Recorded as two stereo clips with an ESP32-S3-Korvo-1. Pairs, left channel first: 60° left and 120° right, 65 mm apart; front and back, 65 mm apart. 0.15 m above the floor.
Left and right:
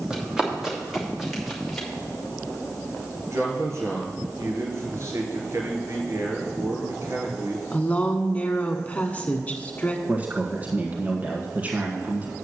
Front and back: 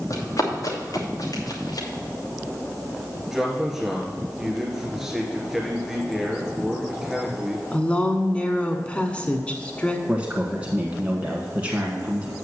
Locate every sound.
0.1 s running footsteps: 40° right, 3.5 m; by 1.9 s 30° right, 4 m
3.3 s a man speaking: 95° right, 3 m
7.7 s a woman speaking: 40° left, 1.2 m
10.1 s a man speaking: 140° right, 1.4 m